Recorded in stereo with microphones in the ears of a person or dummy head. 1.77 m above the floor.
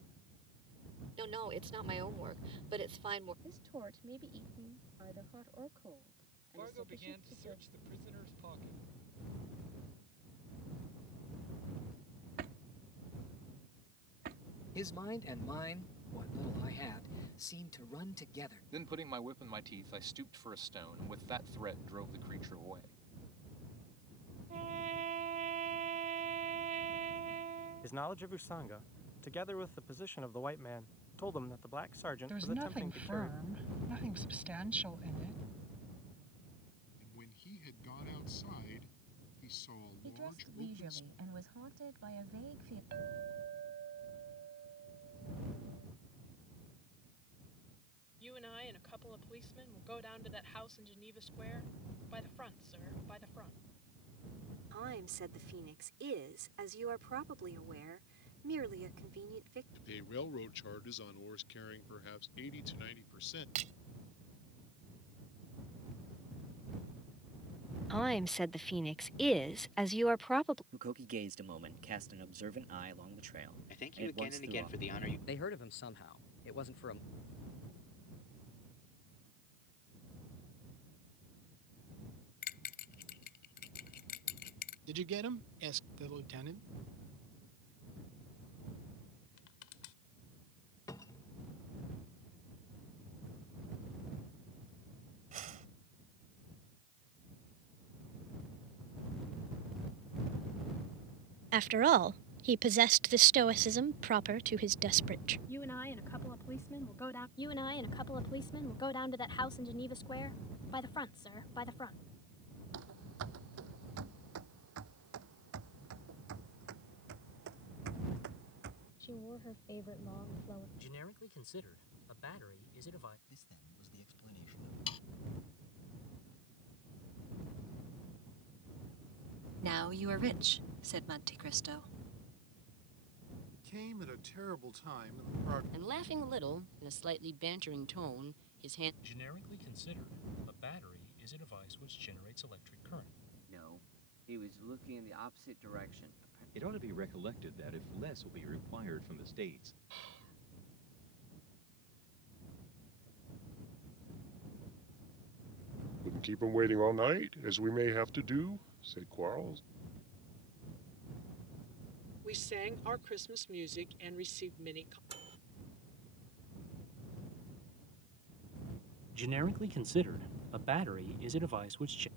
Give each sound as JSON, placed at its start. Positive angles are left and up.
{"t": 1.2, "sound": "a woman speaking", "side_deg": -30}
{"t": 3.4, "sound": "a woman speaking", "side_deg": -20}
{"t": 6.6, "sound": "a man speaking", "side_deg": -45}
{"t": 12.4, "sound": "a drawer", "side_deg": -35}
{"t": 14.8, "sound": "a man speaking", "side_deg": 20}
{"t": 18.7, "sound": "a man speaking", "side_deg": -20}
{"t": 24.5, "sound": "a trumpet", "side_deg": -35}
{"t": 27.8, "sound": "a man speaking", "side_deg": 10}
{"t": 32.3, "sound": "a woman speaking", "side_deg": -5}
{"t": 37.0, "sound": "a man speaking", "side_deg": 55}
{"t": 40.0, "sound": "a woman speaking", "side_deg": -75}
{"t": 42.9, "sound": "a clink", "side_deg": -50}
{"t": 48.2, "sound": "a woman speaking", "side_deg": 0}
{"t": 54.7, "sound": "a woman speaking", "side_deg": -55}
{"t": 59.8, "sound": "a man speaking", "side_deg": 60}
{"t": 63.5, "sound": "breaking glass", "side_deg": -40}
{"t": 67.9, "sound": "a woman speaking", "side_deg": 0}
{"t": 70.7, "sound": "a man speaking", "side_deg": -40}
{"t": 73.7, "sound": "a man speaking", "side_deg": 45}
{"t": 75.3, "sound": "a man speaking", "side_deg": 45}
{"t": 82.4, "sound": "a bell", "side_deg": 50}
{"t": 84.9, "sound": "a man speaking", "side_deg": -65}
{"t": 89.4, "sound": "crushing", "side_deg": 80}
{"t": 90.9, "sound": "a cupboard door", "side_deg": 20}
{"t": 95.3, "sound": "a whoosh", "side_deg": -35}
{"t": 101.5, "sound": "a woman speaking", "side_deg": -45}
{"t": 105.5, "sound": "a woman speaking", "side_deg": 15}
{"t": 107.4, "sound": "a woman speaking", "side_deg": 20}
{"t": 112.7, "sound": "running footsteps", "side_deg": -65}
{"t": 119.0, "sound": "a woman speaking", "side_deg": 15}
{"t": 120.8, "sound": "a man speaking", "side_deg": 70}
{"t": 123.3, "sound": "a man speaking", "side_deg": 85}
{"t": 124.9, "sound": "sawing", "side_deg": 30}
{"t": 129.6, "sound": "a woman speaking", "side_deg": -85}
{"t": 133.5, "sound": "a man speaking", "side_deg": -50}
{"t": 135.7, "sound": "a woman speaking", "side_deg": -70}
{"t": 139.0, "sound": "a man speaking", "side_deg": 65}
{"t": 143.5, "sound": "a man speaking", "side_deg": -60}
{"t": 146.6, "sound": "a man speaking", "side_deg": -55}
{"t": 149.9, "sound": "whispering", "side_deg": -70}
{"t": 156.1, "sound": "a man speaking", "side_deg": -20}
{"t": 162.2, "sound": "a woman speaking", "side_deg": -40}
{"t": 165.1, "sound": "a microwave", "side_deg": -30}
{"t": 169.1, "sound": "a man speaking", "side_deg": -35}